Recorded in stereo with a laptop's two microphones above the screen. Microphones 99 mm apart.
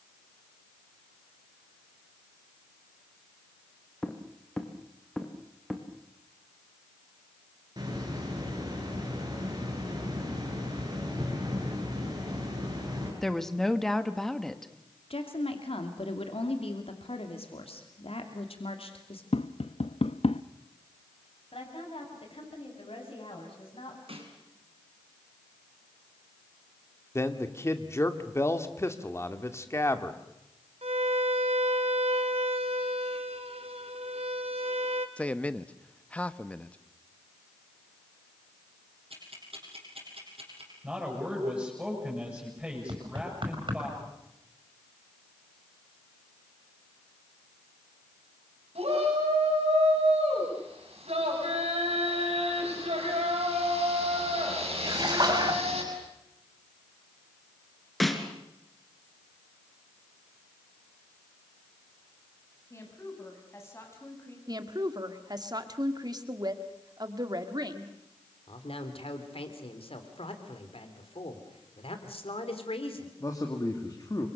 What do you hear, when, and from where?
4.0 s footsteps: 10° left (ahead or behind), 3.5 m; by 5.9 s centre (ahead or behind), 4 m
7.8 s a hiss: 40° right (ahead or behind), 9.5 m
13.2 s a woman speaking: 5° left (ahead or behind), 1.9 m
15.1 s a woman speaking: 70° left (ahead or behind), 3 m
19.3 s tapping: 75° left (ahead or behind), 0.7 m
21.5 s a woman speaking: 65° left (ahead or behind), 6.5 m
24.1 s a snare drum: 65° right (ahead or behind), 5.5 m
27.1 s a man speaking: 30° left (ahead or behind), 2.5 m
30.8 s a violin: 85° right, 2 m
35.2 s a man speaking: 15° left (ahead or behind), 1.3 m
39.1 s ticking: 70° right (ahead or behind), 7.5 m
40.8 s a man speaking: 10° right (ahead or behind), 8 m
42.9 s knocking: 55° right (ahead or behind), 5.5 m
48.8 s a shout: 90° right, 6 m
54.8 s a splash: 45° right (ahead or behind), 3.5 m
58.0 s a snare drum: centre (ahead or behind), 3.5 m
62.7 s a woman speaking: 30° left (ahead or behind), 8 m
64.5 s a woman speaking: 40° right (ahead or behind), 1.8 m
68.5 s a man speaking: 70° left (ahead or behind), 3 m
73.2 s a man speaking: 35° left (ahead or behind), 2 m